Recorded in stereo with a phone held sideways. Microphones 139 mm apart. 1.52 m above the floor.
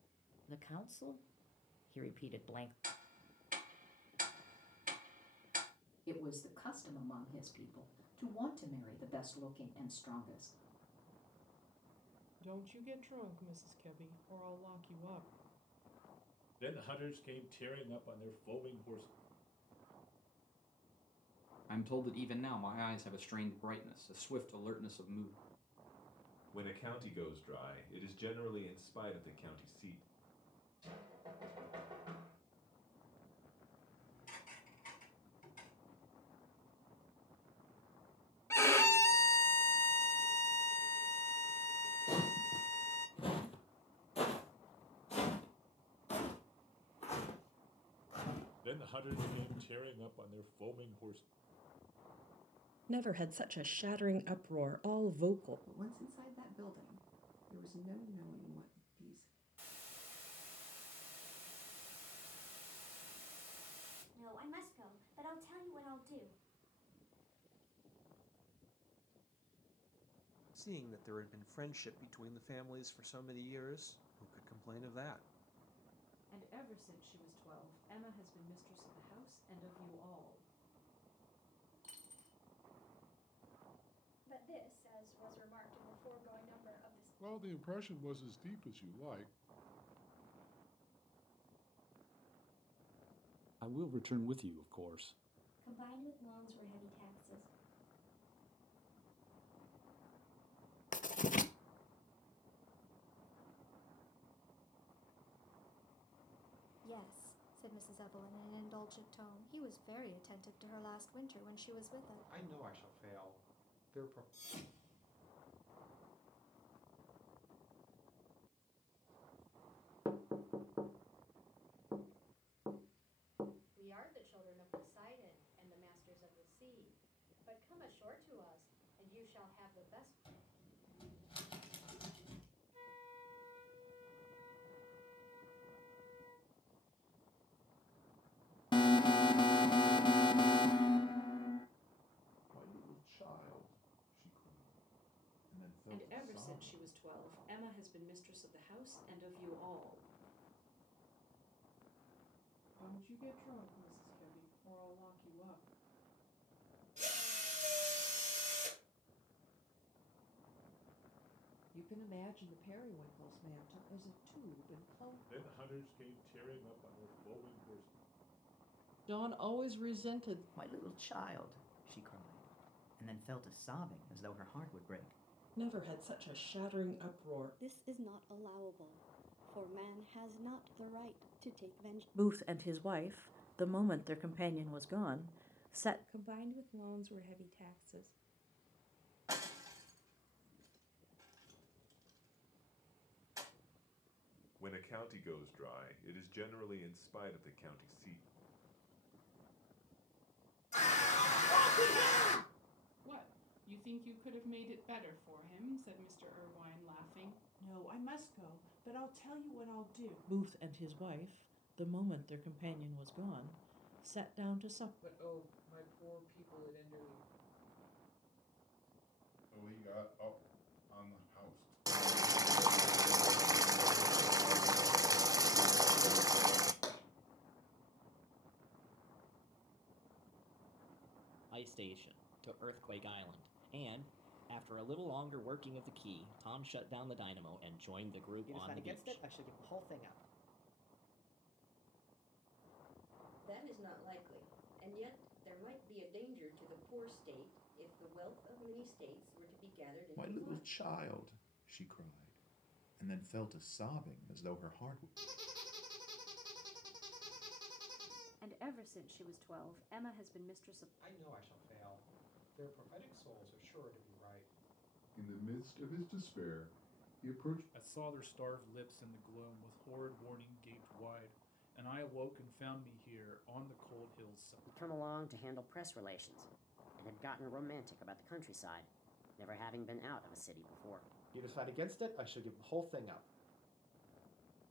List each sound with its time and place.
0.5 s a man speaking: 60° left (ahead or behind), 1.0 m
2.8 s ticking: 80° right, 1.5 m
6.1 s a woman speaking: 40° left (ahead or behind), 3 m
12.4 s a woman speaking: 60° right (ahead or behind), 1.0 m
16.6 s a man speaking: 85° left, 2 m
21.7 s a man speaking: 75° left (ahead or behind), 1.4 m
26.5 s a man speaking: 35° left (ahead or behind), 2.5 m
30.8 s knocking: 30° right (ahead or behind), 4.5 m
33.9 s dishes clattering: 75° left (ahead or behind), 5.5 m
38.5 s a violin: 20° left (ahead or behind), 1.2 m
42.1 s footsteps: 30° left (ahead or behind), 2 m; by 49.6 s 45° left (ahead or behind), 4 m
48.6 s a man speaking: 40° right (ahead or behind), 1.1 m
52.9 s a woman speaking: 80° right, 0.6 m
55.7 s a woman speaking: 35° right (ahead or behind), 2.5 m
59.6 s a hiss: 15° right (ahead or behind), 3.5 m
64.1 s a woman speaking: 25° right (ahead or behind), 5 m
70.5 s a man speaking: 25° left (ahead or behind), 0.6 m
76.3 s a woman speaking: 15° left (ahead or behind), 2 m
81.8 s a dropped coin: 60° right (ahead or behind), 3.5 m
84.3 s a woman speaking: 70° left (ahead or behind), 4 m
87.2 s a man speaking: 5° left (ahead or behind), 0.9 m
93.6 s a man speaking: 40° right (ahead or behind), 0.6 m
95.6 s a woman speaking: 60° left (ahead or behind), 4 m
100.9 s writing: 70° left (ahead or behind), 0.7 m
106.8 s a woman speaking: 30° left (ahead or behind), 1.0 m
112.3 s a man speaking: 10° right (ahead or behind), 2.5 m
114.3 s a thud: 55° left (ahead or behind), 2.0 m
120.0 s knocking: 20° right (ahead or behind), 1.9 m
123.8 s a woman speaking: 20° right (ahead or behind), 4.5 m
130.2 s a cupboard door: 40° left (ahead or behind), 3.5 m
132.7 s a flute: 50° right (ahead or behind), 2.5 m
138.7 s an alarm: 35° left (ahead or behind), 0.9 m
142.5 s a man speaking: 50° left (ahead or behind), 1.4 m
145.9 s a woman speaking: 70° right (ahead or behind), 2.5 m
152.8 s a woman speaking: 75° left (ahead or behind), 3 m
157.0 s a drill: 60° right (ahead or behind), 3 m
161.7 s a woman speaking: 60° left (ahead or behind), 1.0 m
165.3 s a man speaking: centre (ahead or behind), 1.5 m
169.1 s a woman speaking: 40° right (ahead or behind), 1.2 m
170.6 s a man speaking: 10° left (ahead or behind), 1.2 m
175.6 s a woman speaking: 40° right (ahead or behind), 2 m
177.6 s a woman speaking: 50° right (ahead or behind), 0.8 m
182.2 s a woman speaking: 15° right (ahead or behind), 0.7 m
186.1 s a woman speaking: 85° right, 0.7 m
189.3 s breaking glass: 25° right (ahead or behind), 1.7 m
194.6 s a man speaking: 20° left (ahead or behind), 1.6 m
200.7 s a scream: 60° left (ahead or behind), 2.5 m
203.1 s a woman speaking: 55° right (ahead or behind), 2.5 m
207.6 s a woman speaking: 65° left (ahead or behind), 2 m
210.3 s a woman speaking: 60° right (ahead or behind), 0.8 m
215.0 s a woman speaking: 85° left, 5 m
219.5 s a man speaking: 85° left, 5 m
221.9 s boiling: 25° right (ahead or behind), 0.6 m
226.8 s tapping: 25° left (ahead or behind), 2.5 m
231.5 s a man speaking: 45° right (ahead or behind), 0.6 m
238.5 s a man speaking: 60° left (ahead or behind), 1.2 m
243.4 s a woman speaking: 40° right (ahead or behind), 3.5 m
250.2 s a man speaking: 80° left, 1.2 m
255.2 s a squeak: 30° right (ahead or behind), 3 m
258.4 s a woman speaking: 5° right (ahead or behind), 0.8 m
261.0 s a man speaking: 50° left (ahead or behind), 3.5 m
265.2 s a man speaking: 70° left (ahead or behind), 2 m
267.7 s a man speaking: 70° left (ahead or behind), 1.2 m
274.7 s a man speaking: 20° left (ahead or behind), 0.9 m
281.3 s a man speaking: 40° right (ahead or behind), 1.3 m